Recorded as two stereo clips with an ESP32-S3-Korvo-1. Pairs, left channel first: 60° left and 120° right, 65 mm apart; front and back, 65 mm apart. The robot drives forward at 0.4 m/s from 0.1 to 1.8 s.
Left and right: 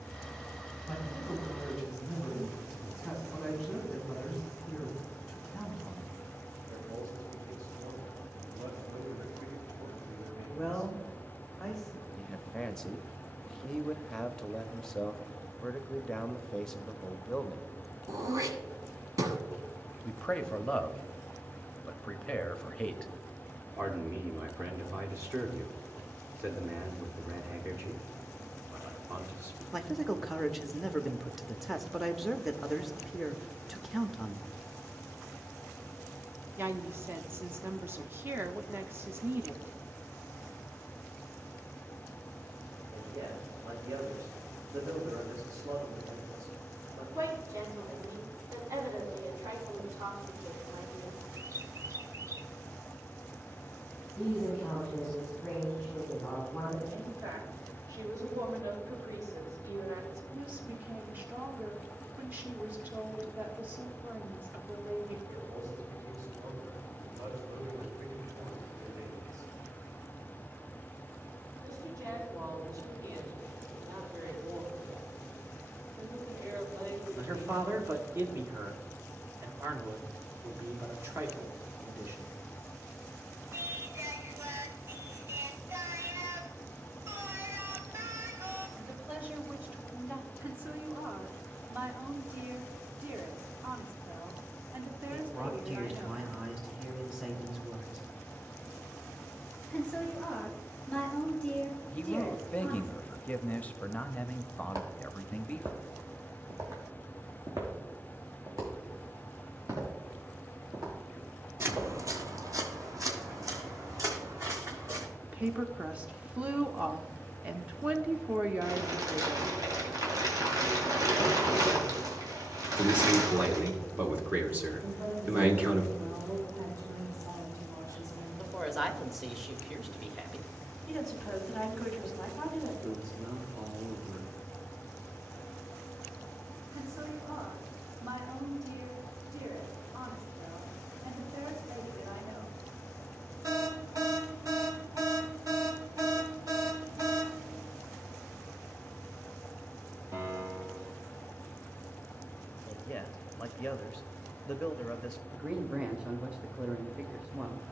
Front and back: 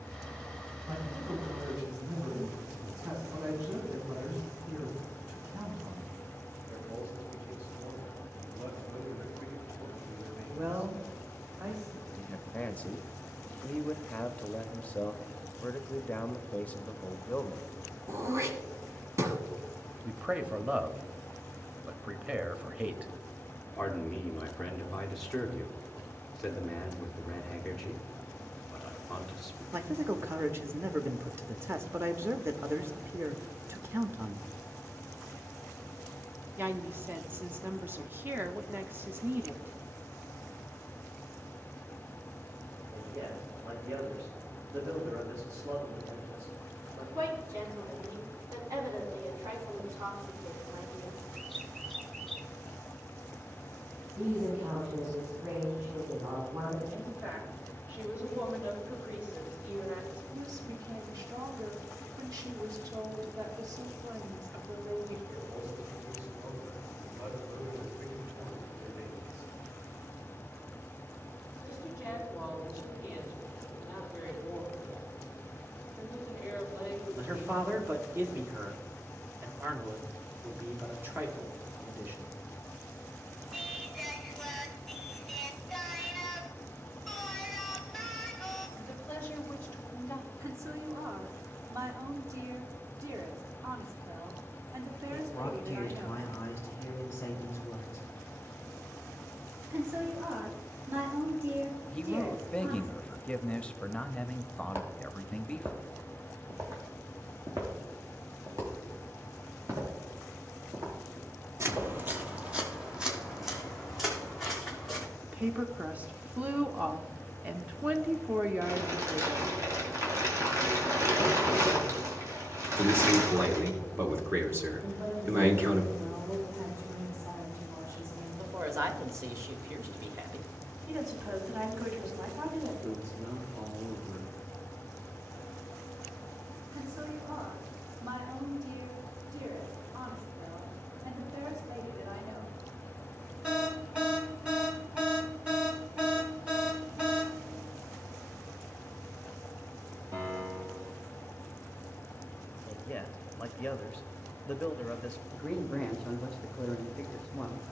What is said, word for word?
Hani birçok öğretimizde böyle test what I should and letters here count on. Well, I fancy he would have to let himself vertically down the face of the whole building. We pray for love, but prepare for hate. Pardon me, my friend, if I disturb you, said the man with the red handkerchief. But I want to speak. My physical courage has never been put to the test, but I observe that others appear to count on me. Yaimi said, since numbers are here, what next is needed? And yet, like the others, the builder of this slovenly edifice, but quite gentlemanly, but evidently a trifle intoxicated, my dear. These encounters of strange children are one of them. In fact, she was a woman of caprices, even as this became stronger when she was told that the sufferings of the lady Mister Jadwal was pretty, not very warm. And with an air of language. Let her father but give me her, and Arnwood will be but a trifle in addition. The pleasure which not and so you are, my own dear, dearest, honest girl, and the fairest it brought tears to my eyes to hear him say these words. And so you are, my own dear, He dearest, wrote begging honest. her forgiveness for not having thought of everything before. Paper crust flew off, and twenty-four yards later. Listening politely, but with great reserve, the man counted. So far as I can see, she appears to be happy. You don't suppose that I encourage her life argument? It's not all over. And so you are, my own dear, dearest, honest girl, and the fairest lady that I know. And yet, like the others, the builder of this green branch on which the clearing figure swung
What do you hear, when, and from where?
0.9 s a man speaking: 145° left, 4.5 m
6.7 s a man speaking: 125° right, 3.5 m
10.5 s a man speaking: 145° left, 1.2 m
12.2 s a man speaking: straight ahead, 0.6 m
18.1 s throat clearing: 140° right, 1.1 m
20.1 s a man speaking: 120° left, 0.8 m
23.8 s a man speaking: 85° right, 1.4 m
29.7 s a man speaking: 150° left, 0.7 m
36.6 s a woman speaking: 145° right, 0.8 m
42.9 s a man speaking: 145° right, 3 m
47.1 s a woman speaking: 155° right, 4.5 m
51.4 s a bird: 85° right, 0.7 m
54.1 s a woman speaking: 145° left, 4.5 m
56.9 s a woman speaking: 115° right, 3.5 m
60.3 s a woman speaking: 175° right, 1.5 m
65.3 s a man speaking: 125° right, 5 m
71.6 s a woman speaking: 125° right, 4.5 m
77.2 s a man speaking: 140° right, 1.5 m
83.5 s singing: 85° right, 1.0 m
88.8 s a woman speaking: 60° right, 2 m
90.4 s a woman speaking: 170° right, 1.7 m
95.1 s a man speaking: 55° right, 2 m
99.7 s a woman speaking: 135° left, 4 m
101.9 s a man speaking: 45° left, 0.5 m
104.8 s footsteps: 135° right, 1.2 m; by 111.9 s 155° right, 5 m
111.6 s footsteps: 155° right, 0.9 m; by 115.1 s 90° right, 3 m
115.2 s a woman speaking: 150° right, 0.7 m
118.6 s crumpling: 140° right, 2.5 m
122.8 s a man speaking: 165° right, 1.5 m
124.8 s a woman speaking: 135° right, 4 m
128.4 s a woman speaking: 150° left, 1.2 m
130.9 s a woman speaking: 145° left, 2 m
132.8 s a man speaking: 140° right, 1.1 m
136.7 s a woman speaking: 155° right, 3.5 m
143.4 s an alarm: 105° right, 2 m
150.1 s a piano: 160° right, 3 m
152.7 s a man speaking: 30° left, 0.5 m
155.3 s a man speaking: 65° right, 1.0 m